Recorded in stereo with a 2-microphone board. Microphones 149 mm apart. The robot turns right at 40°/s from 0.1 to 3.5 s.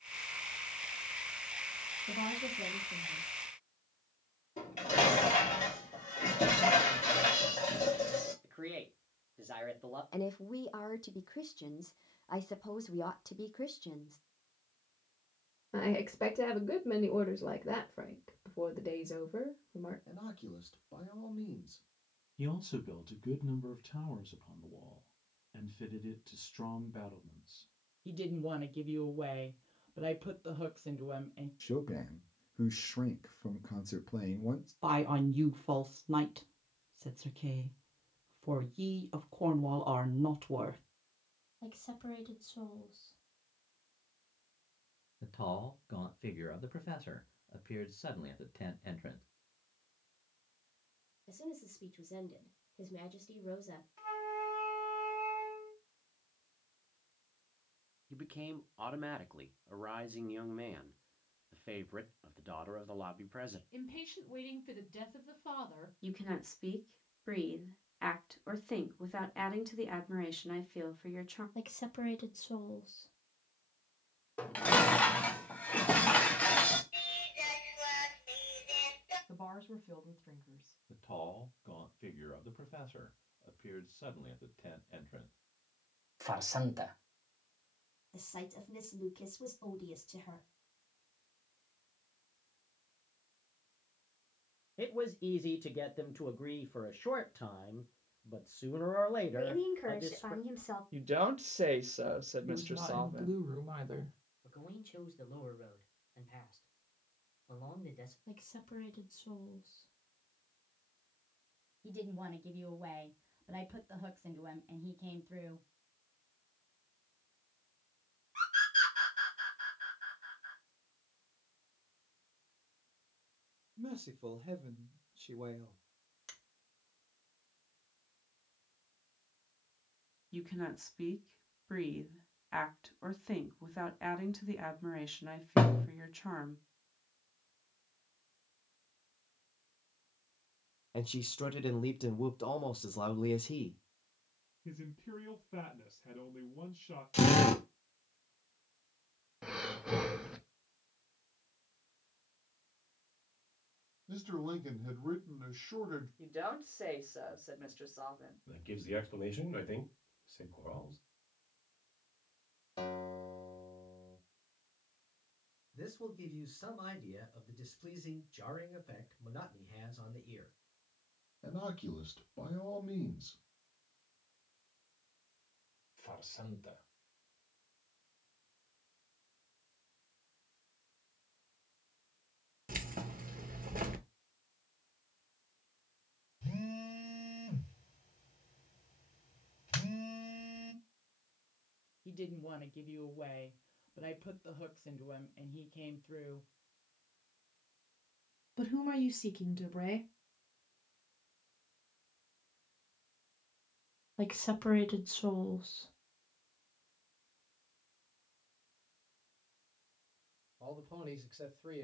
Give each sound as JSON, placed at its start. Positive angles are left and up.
{"t": 2.1, "sound": "a woman speaking", "azimuth_deg": 70, "distance_m": 2.0}
{"t": 4.6, "sound": "dishes clattering", "side_deg": 55, "distance_m": 1.4}
{"t": 8.4, "sound": "a man speaking", "side_deg": -15, "distance_m": 1.2}
{"t": 10.1, "sound": "a woman speaking", "side_deg": 25, "distance_m": 0.6}
{"t": 15.7, "sound": "a woman speaking", "side_deg": 25, "distance_m": 0.8}
{"t": 20.1, "sound": "a man speaking", "side_deg": 40, "distance_m": 1.5}
{"t": 22.4, "sound": "a man speaking", "side_deg": 35, "distance_m": 1.0}
{"t": 28.1, "sound": "a woman speaking", "side_deg": -40, "distance_m": 0.9}
{"t": 31.6, "sound": "a man speaking", "side_deg": 25, "distance_m": 0.7}
{"t": 34.8, "sound": "a woman speaking", "side_deg": -40, "distance_m": 0.8}
{"t": 41.6, "sound": "a woman speaking", "side_deg": 35, "distance_m": 2.0}
{"t": 45.2, "sound": "a man speaking", "side_deg": 85, "distance_m": 0.5}
{"t": 51.3, "sound": "a woman speaking", "side_deg": 65, "distance_m": 1.2}
{"t": 54.0, "sound": "a flute", "side_deg": -25, "distance_m": 1.3}
{"t": 58.1, "sound": "a man speaking", "side_deg": -10, "distance_m": 0.6}
{"t": 63.7, "sound": "a woman speaking", "side_deg": 65, "distance_m": 1.5}
{"t": 66.0, "sound": "a woman speaking", "side_deg": 5, "distance_m": 1.2}
{"t": 71.5, "sound": "a woman speaking", "side_deg": 55, "distance_m": 0.7}
{"t": 74.4, "sound": "dishes clattering", "side_deg": 10, "distance_m": 0.6}
{"t": 76.9, "sound": "singing", "side_deg": 75, "distance_m": 1.5}
{"t": 79.3, "sound": "a woman speaking", "side_deg": 15, "distance_m": 1.7}
{"t": 80.9, "sound": "a man speaking", "side_deg": 55, "distance_m": 1.1}
{"t": 86.2, "sound": "a man speaking", "side_deg": -20, "distance_m": 0.8}
{"t": 88.1, "sound": "a woman speaking", "side_deg": 40, "distance_m": 2.0}
{"t": 94.8, "sound": "a man speaking", "side_deg": 15, "distance_m": 0.5}
{"t": 99.3, "sound": "a woman speaking", "side_deg": 10, "distance_m": 1.5}
{"t": 100.9, "sound": "a woman speaking", "side_deg": -50, "distance_m": 0.7}
{"t": 102.5, "sound": "a woman speaking", "side_deg": -35, "distance_m": 1.0}
{"t": 104.4, "sound": "a man speaking", "side_deg": 70, "distance_m": 1.5}
{"t": 108.3, "sound": "a woman speaking", "side_deg": 65, "distance_m": 1.9}
{"t": 111.8, "sound": "a woman speaking", "side_deg": -15, "distance_m": 1.1}
{"t": 118.3, "sound": "a scream", "side_deg": -50, "distance_m": 0.9}
{"t": 123.8, "sound": "a man speaking", "side_deg": -40, "distance_m": 0.7}
{"t": 126.3, "sound": "a finger snap", "side_deg": 0, "distance_m": 1.5}
{"t": 130.3, "sound": "a woman speaking", "side_deg": 0, "distance_m": 0.9}
{"t": 135.6, "sound": "a thud", "side_deg": 10, "distance_m": 0.9}
{"t": 140.9, "sound": "a man speaking", "side_deg": 35, "distance_m": 0.6}
{"t": 144.7, "sound": "a man speaking", "side_deg": 40, "distance_m": 1.3}
{"t": 147.1, "sound": "a drill", "side_deg": 45, "distance_m": 0.8}
{"t": 149.4, "sound": "breathing", "side_deg": -5, "distance_m": 0.6}
{"t": 154.1, "sound": "a man speaking", "side_deg": -30, "distance_m": 1.6}
{"t": 156.2, "sound": "a woman speaking", "side_deg": -10, "distance_m": 1.4}
{"t": 158.5, "sound": "a man speaking", "side_deg": 75, "distance_m": 1.6}
{"t": 162.8, "sound": "a guitar", "side_deg": 35, "distance_m": 2.0}
{"t": 165.7, "sound": "a man speaking", "side_deg": 35, "distance_m": 2.0}
{"t": 171.4, "sound": "a man speaking", "side_deg": 35, "distance_m": 1.6}
{"t": 176.0, "sound": "a man speaking", "side_deg": 65, "distance_m": 1.8}
{"t": 182.7, "sound": "keys jangling", "side_deg": -65, "distance_m": 0.6}
{"t": 186.4, "sound": "a phone buzzing", "side_deg": 60, "distance_m": 1.7}
{"t": 189.7, "sound": "a pop", "side_deg": 35, "distance_m": 2.0}
{"t": 192.1, "sound": "a woman speaking", "side_deg": 60, "distance_m": 0.9}
{"t": 198.6, "sound": "a woman speaking", "side_deg": 70, "distance_m": 1.1}
{"t": 204.2, "sound": "a woman speaking", "side_deg": 10, "distance_m": 1.0}
{"t": 210.6, "sound": "a man speaking", "side_deg": -30, "distance_m": 1.5}